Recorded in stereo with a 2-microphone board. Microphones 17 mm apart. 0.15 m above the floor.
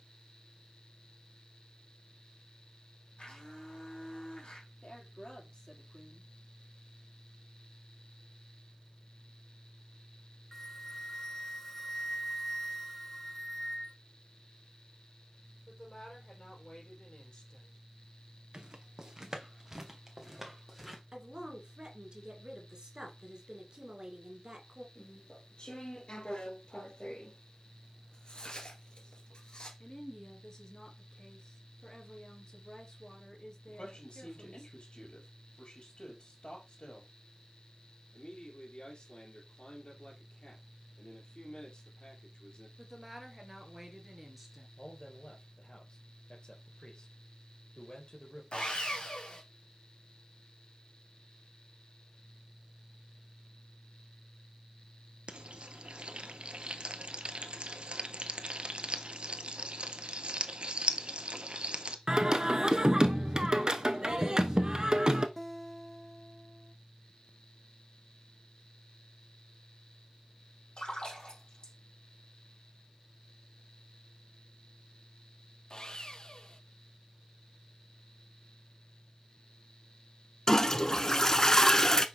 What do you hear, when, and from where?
3.2 s a blender: 60° left (ahead or behind), 4 m
4.8 s a woman speaking: 60° left (ahead or behind), 4 m
10.5 s a flute: 25° left (ahead or behind), 0.5 m
15.7 s a woman speaking: 60° left (ahead or behind), 4.5 m
18.5 s footsteps: 45° right (ahead or behind), 1.3 m; by 21.0 s centre (ahead or behind), 2.5 m
21.1 s a woman speaking: 45° right (ahead or behind), 2.0 m
24.9 s chewing: 60° left (ahead or behind), 2.5 m
29.8 s a woman speaking: 40° left (ahead or behind), 2.5 m
33.7 s a woman speaking: 60° left (ahead or behind), 3.5 m
38.1 s a man speaking: 60° left (ahead or behind), 3 m
42.8 s a woman speaking: 5° right (ahead or behind), 2.5 m
44.8 s a man speaking: 50° left (ahead or behind), 3 m
48.5 s sawing: 70° left (ahead or behind), 1.9 m
55.3 s frying: 70° right (ahead or behind), 0.7 m
62.1 s singing: 40° right (ahead or behind), 0.7 m
65.4 s a guitar: 20° left (ahead or behind), 0.7 m
70.8 s a splash: 60° left (ahead or behind), 4 m
75.7 s sawing: 40° left (ahead or behind), 0.7 m
80.5 s a toilet flushing: 35° left (ahead or behind), 0.7 m